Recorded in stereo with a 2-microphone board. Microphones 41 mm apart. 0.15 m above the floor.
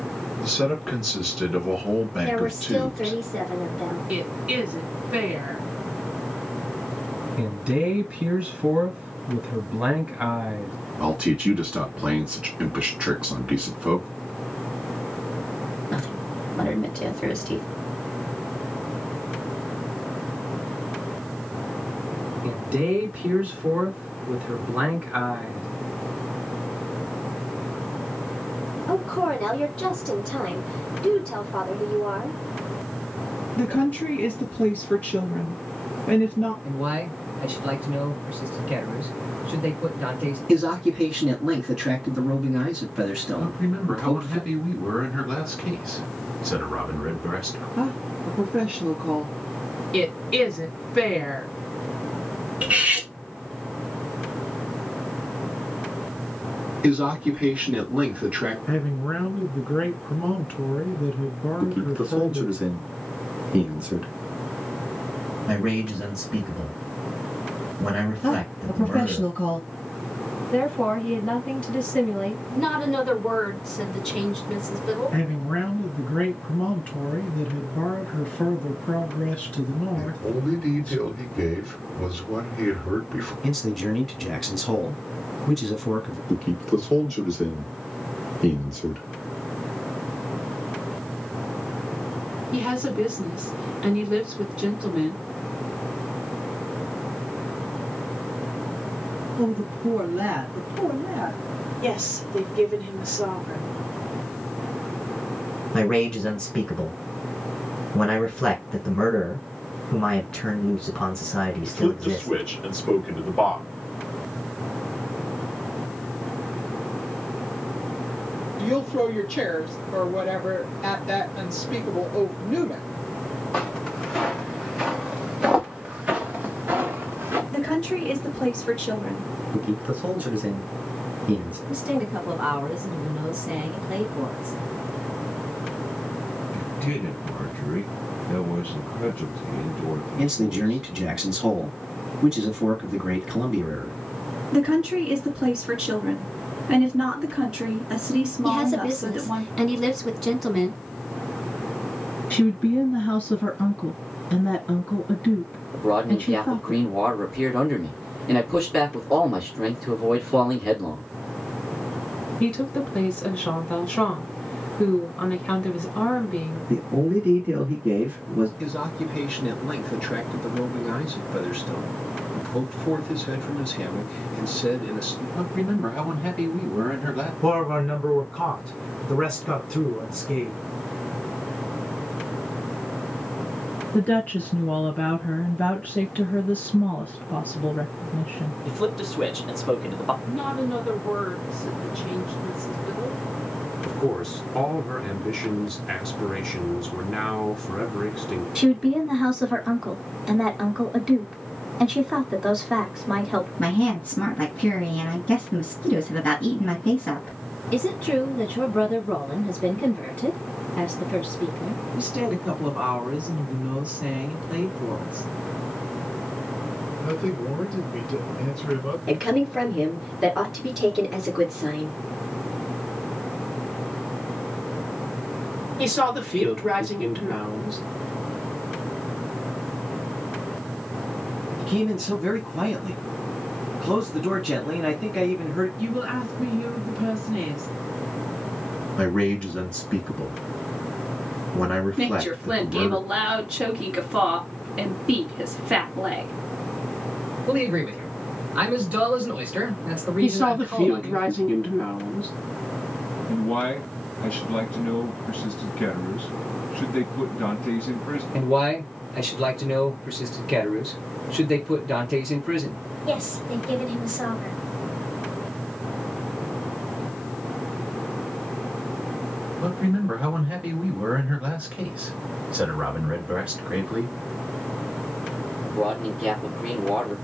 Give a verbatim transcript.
The setup consisted of a whole bank of tubes. There were still thirty-seven of them. It isn't fair. And Day peers forth with her blank eyes. I'll teach you to stop playing such impish tricks on decent folk. Nothing, muttered Mitya through his teeth. And Day peers forth with her blank eyes. Oh, Coronel, you're just in time. Do tell Father who you are. The country is the place for children. And if not... And why, I should like to know, persisted Caderousse, should they put Dante's... His occupation at length attracted the roving eyes of Featherstone. Remember how unhappy we were in her last case, said a Robin Redbreast. Ah, a professional call. It isn't fair. His occupation at length attracted... Having rounded the great promontory that had barred her... The soldiers in, he answered. My rage is unspeakable. When I reflect ah, that a the professional murder... call. Therefore, he had nothing to dissimulate. Not another word, said the changed Missus Biddle. Having rounded the great promontory that had barred her further progress to the north... The only detail he gave was what he had heard before. Hence they journeyed to Jackson's Hole, which is a fork of... To keep the soldiers in, he answered. He has a business, and he lives with gentlemen. Oh, the poor lad, the poor lad. Yes, they've given him a sovereign. My rage is unspeakable. When I reflect that the murderer, whom I have turned loose upon society, still exists... Flipped the switch and spoke into the box. You'll throw your chairs, or whatever, at that unspeakable oaf Newman. The country is the place for children. To keep the soldiers in. Yes. We stayed a couple of hours, and Uno sang and played for us. You didn't, Marjorie. There was incredulity in Dorothy. Hence they journeyed to Jackson's Hole, which is a fork of the great Columbia River. The country is the place for children. And if not the country, a city small enough so that one... He has a business, and he lives with gentlemen. She would be in the house of her uncle, and that uncle a duke. A broadening gap of green water appeared under me, and I pushed back with all my strength to avoid falling headlong. He took the place of Jean Valjean, who, on account of his arm being... The only detail he gave was... His occupation at length attracted the roving eyes of Featherstone, who poked forth his head from his hammock and said in a sleep... Remember how unhappy we were in her lap. Four of our number were caught. The rest got through unscathed. The Duchess knew all about her and vouchsafed to her the smallest possible recognition. He flipped a switch and spoke into the box. Not another word, said the changed Missus Biddle. Of course, all of her ambitions, aspirations were now forever extinct. She would be in the house of her uncle, and that uncle a duke. And she thought that those facts might help. My hands smart like fury, and I guess the mosquitoes have about eaten my face up. Is it true that your brother Roland has been converted? Asked the first speaker. We stayed a couple of hours, and Gounod sang and played for us. Nothing warranted me to answer him up. And coming from him, that ought to be taken as a good sign. He saw the field rising into mounds. He came in so very quietly. Closed the door gently, and I think I even heard... You will ask me who the person is. My rage is unspeakable. When I reflect... Major Flint gave a loud, choky guffaw and beat his fat leg. Fully agree with you. I'm as dull as an oyster. That's the reason I He saw the field rising into mounds. And why, I should like to know, persisted Caderousse, should they put Dantes in prison? And why, I should like to know, persisted Caderousse, should they put Dantes in prison? Yes, they've given him a sovereign. But remember how unhappy we were in her last case, said a Robin Redbreast gravely. A broadening gap of green water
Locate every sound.
0.4 s a man speaking: centre (ahead or behind), 1.7 m
2.2 s a woman speaking: 5° left (ahead or behind), 2.5 m
4.1 s a woman speaking: 30° right (ahead or behind), 1.5 m
7.4 s a man speaking: 20° right (ahead or behind), 1.4 m
11.0 s a man speaking: 25° right (ahead or behind), 1.3 m
15.9 s a woman speaking: 15° left (ahead or behind), 3.5 m
22.4 s a man speaking: 30° right (ahead or behind), 1.8 m
28.9 s a woman speaking: 15° left (ahead or behind), 3 m
33.6 s a woman speaking: 35° left (ahead or behind), 2.5 m
36.6 s a man speaking: 35° right (ahead or behind), 1.8 m
40.5 s a man speaking: 15° right (ahead or behind), 1.7 m
43.4 s a man speaking: centre (ahead or behind), 1.9 m
47.8 s a woman speaking: 20° right (ahead or behind), 1.5 m
49.9 s a woman speaking: 15° left (ahead or behind), 1.4 m
52.6 s cutlery clinking: 30° right (ahead or behind), 0.8 m
56.8 s a man speaking: 30° right (ahead or behind), 1.8 m
58.7 s a man speaking: 35° left (ahead or behind), 1.3 m
61.6 s a man speaking: 30° right (ahead or behind), 1.2 m
65.5 s a man speaking: 15° right (ahead or behind), 2.5 m
68.2 s a woman speaking: 35° left (ahead or behind), 3 m
70.5 s a woman speaking: 25° left (ahead or behind), 2 m
72.5 s a woman speaking: 10° left (ahead or behind), 1.3 m
75.1 s a man speaking: 30° left (ahead or behind), 2.5 m
80.0 s a man speaking: 15° left (ahead or behind), 3 m
83.4 s a man speaking: 5° left (ahead or behind), 1.0 m
86.3 s a man speaking: 5° left (ahead or behind), 2.5 m
92.5 s a woman speaking: 25° right (ahead or behind), 1.4 m
99.4 s a man speaking: 45° right (ahead or behind), 1.5 m
101.8 s a woman speaking: 15° left (ahead or behind), 3 m
105.7 s a man speaking: 20° left (ahead or behind), 1.4 m
111.6 s a man speaking: 15° left (ahead or behind), 2.5 m
118.6 s a woman speaking: 10° left (ahead or behind), 2.5 m
123.5 s footsteps: 15° left (ahead or behind), 2.5 m; by 127.4 s 65° right (ahead or behind), 1.3 m
127.5 s a woman speaking: 20° left (ahead or behind), 2.5 m
129.5 s a man speaking: 40° right (ahead or behind), 1.3 m
131.7 s a woman speaking: 20° right (ahead or behind), 1.2 m
136.5 s a man speaking: 35° left (ahead or behind), 2.0 m
140.2 s a man speaking: 10° right (ahead or behind), 2.5 m
144.5 s a woman speaking: 15° right (ahead or behind), 1.8 m
148.4 s a woman speaking: centre (ahead or behind), 1.0 m
152.3 s a woman speaking: 35° left (ahead or behind), 2.5 m
155.7 s a man speaking: 5° left (ahead or behind), 2 m
162.4 s a woman speaking: 20° left (ahead or behind), 1.2 m
166.7 s a man speaking: 30° right (ahead or behind), 1.4 m
168.6 s a man speaking: 20° left (ahead or behind), 2.5 m
175.3 s a man speaking: 30° left (ahead or behind), 2.5 m
177.4 s a man speaking: 10° left (ahead or behind), 1.2 m
183.9 s a woman speaking: 40° left (ahead or behind), 2 m
188.7 s a man speaking: 5° left (ahead or behind), 1.1 m
190.2 s a woman speaking: 5° left (ahead or behind), 1.2 m
193.8 s a man speaking: 15° left (ahead or behind), 1.5 m
198.6 s a woman speaking: 15° right (ahead or behind), 1.1 m
203.6 s a woman speaking: 30° left (ahead or behind), 2.5 m
207.7 s a woman speaking: 35° left (ahead or behind), 2.5 m
211.9 s a woman speaking: 25° right (ahead or behind), 1.8 m
217.0 s a man speaking: 15° left (ahead or behind), 1.2 m
219.1 s a woman speaking: centre (ahead or behind), 2 m
225.8 s a woman speaking: 5° left (ahead or behind), 2.5 m
231.6 s a man speaking: 5° right (ahead or behind), 1.2 m
235.8 s a woman speaking: centre (ahead or behind), 3 m
239.0 s a man speaking: 20° left (ahead or behind), 2 m
242.0 s a woman speaking: 20° right (ahead or behind), 1.8 m
247.5 s a man speaking: 30° right (ahead or behind), 2 m
250.2 s a woman speaking: 30° left (ahead or behind), 2.5 m
253.3 s a man speaking: 25° left (ahead or behind), 1.8 m
258.3 s a man speaking: centre (ahead or behind), 2.5 m
263.1 s a woman speaking: 10° left (ahead or behind), 3.5 m
269.6 s a man speaking: 30° right (ahead or behind), 1.9 m
275.6 s a man speaking: 15° left (ahead or behind), 3 m